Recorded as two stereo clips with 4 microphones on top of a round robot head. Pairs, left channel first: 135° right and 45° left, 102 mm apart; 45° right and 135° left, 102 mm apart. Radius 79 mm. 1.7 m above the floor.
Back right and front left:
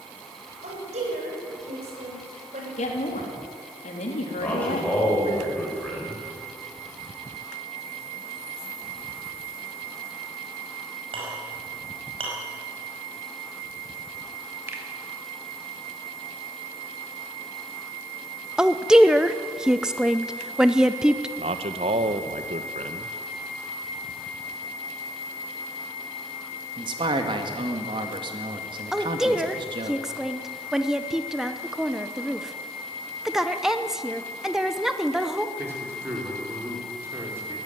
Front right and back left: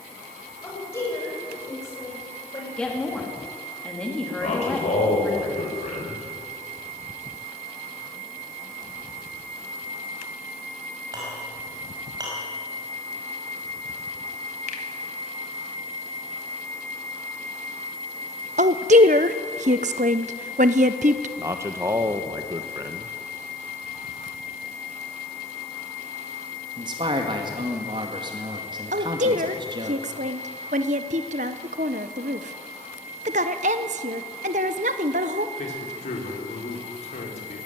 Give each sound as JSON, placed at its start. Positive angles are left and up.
{"t": 0.6, "sound": "a woman speaking", "azimuth_deg": 25, "distance_m": 8.0}
{"t": 2.8, "sound": "a woman speaking", "azimuth_deg": -125, "distance_m": 3.5}
{"t": 4.4, "sound": "a man speaking", "azimuth_deg": -60, "distance_m": 7.5}
{"t": 11.1, "sound": "a clink", "azimuth_deg": 80, "distance_m": 5.5}
{"t": 14.7, "sound": "a finger snap", "azimuth_deg": -30, "distance_m": 1.8}
{"t": 18.6, "sound": "a woman speaking", "azimuth_deg": 125, "distance_m": 0.7}
{"t": 21.4, "sound": "a man speaking", "azimuth_deg": 70, "distance_m": 1.2}
{"t": 26.8, "sound": "a man speaking", "azimuth_deg": 85, "distance_m": 2.0}
{"t": 28.9, "sound": "a woman speaking", "azimuth_deg": 130, "distance_m": 1.0}
{"t": 35.6, "sound": "a man speaking", "azimuth_deg": -25, "distance_m": 4.5}